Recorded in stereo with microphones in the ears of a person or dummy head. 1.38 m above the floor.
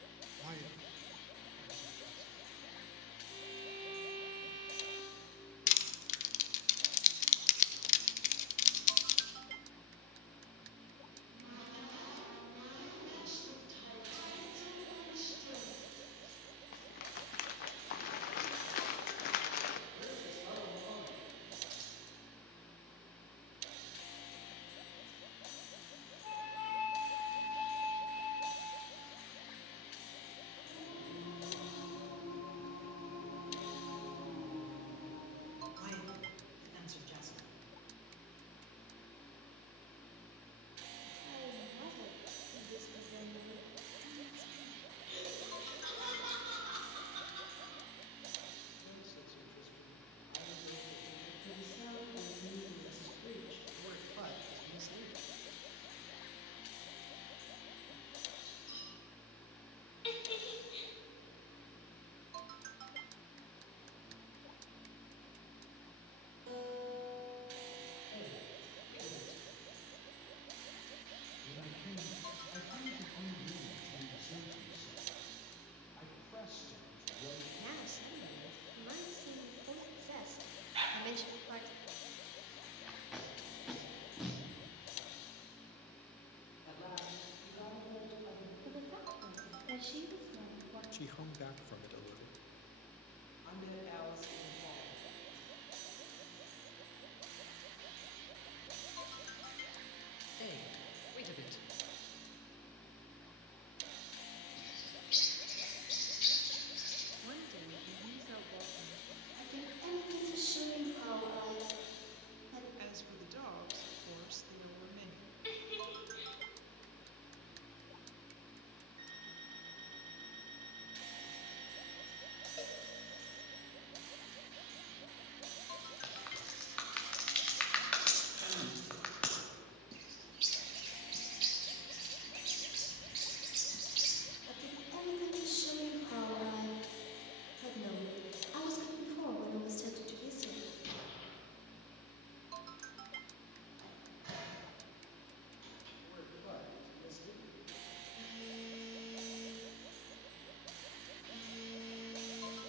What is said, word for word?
Vaya. Vaya, answered Jasper. I never see this again, Lily. Well, said Sir Tristram, I will go to her. For the sound I knew was a screech. The word thud is misleading. Oh, said Jasper. When I came, I found you unwilling to exert yourself. I pressed you to write. Now, suddenly, Hermione seemed fully possessed. I mentioned the party. At last, he got a hold of it. But the fact was that she was then quite. She hung back from it a little. I met Alice in the hall. Hey, wait a bit. One day, Louisa welcomed. I'd give anything to show you how I had. As for the dogs, of course, there were many. I'd give anything to show you how I had known. I was good before when I was tempted to kiss you. The word thud is misleading.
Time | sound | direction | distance
0.4 | a man speaking | 15° right (ahead or behind) | 0.5 m
3.3 | a violin | 35° right (ahead or behind) | 1.6 m
5.7 | crushing | 45° left (ahead or behind) | 0.6 m
11.1 | a cupboard door | 85° right | 4.5 m
16.7 | a rattle | 50° left (ahead or behind) | 0.6 m
19.9 | a man speaking | 55° right (ahead or behind) | 4.5 m
21.7 | scissors | 55° right (ahead or behind) | 3.5 m
26.2 | a flute | 70° left (ahead or behind) | 1.8 m
30.6 | singing | 75° left (ahead or behind) | 2.5 m
35.8 | a man speaking | 75° right (ahead or behind) | 3 m
41.2 | a woman speaking | 55° right (ahead or behind) | 1.4 m
45.1 | laughter | 40° right (ahead or behind) | 6 m
48.9 | a man speaking | 70° left (ahead or behind) | 1.5 m
51.4 | a woman speaking | 35° left (ahead or behind) | 2.5 m
53.8 | a man speaking | 85° right | 1.4 m
58.5 | cutlery clinking | 25° left (ahead or behind) | 3 m
60.0 | a giggle | 30° left (ahead or behind) | 1.3 m
66.5 | a guitar | 45° right (ahead or behind) | 1.4 m
68.1 | a man speaking | 70° left (ahead or behind) | 2.5 m
71.4 | a man speaking | centre (ahead or behind) | 1.4 m
77.5 | a woman speaking | 70° right (ahead or behind) | 1.1 m
80.7 | a dog barking | 30° right (ahead or behind) | 1.8 m
82.9 | tape being pulled | centre (ahead or behind) | 1.1 m
86.7 | a woman speaking | 40° left (ahead or behind) | 3 m
88.7 | a woman speaking | 30° right (ahead or behind) | 2 m
90.9 | a man speaking | 55° left (ahead or behind) | 0.7 m
93.4 | a woman speaking | 50° left (ahead or behind) | 1.8 m
100.4 | a man speaking | 45° left (ahead or behind) | 0.8 m
104.6 | a bird | 50° left (ahead or behind) | 4 m
107.2 | a woman speaking | 55° right (ahead or behind) | 0.7 m
109.4 | a woman speaking | 60° right (ahead or behind) | 3 m
112.8 | a woman speaking | 80° right | 1.1 m
115.4 | a giggle | 15° left (ahead or behind) | 2.5 m
119.0 | an alarm clock | 35° right (ahead or behind) | 6 m
122.6 | a cowbell | 20° left (ahead or behind) | 1.9 m
126.0 | a crack | 5° left (ahead or behind) | 1.7 m
128.3 | a gasp | 15° right (ahead or behind) | 1.6 m
129.9 | a bird | 25° right (ahead or behind) | 0.6 m
134.5 | a woman speaking | 60° left (ahead or behind) | 2.5 m
140.8 | an explosion | 45° left (ahead or behind) | 3 m
143.8 | a cupboard door | 70° right (ahead or behind) | 3.5 m
146.0 | a man speaking | 55° left (ahead or behind) | 2.5 m
148.1 | a phone buzzing | 55° left (ahead or behind) | 2.5 m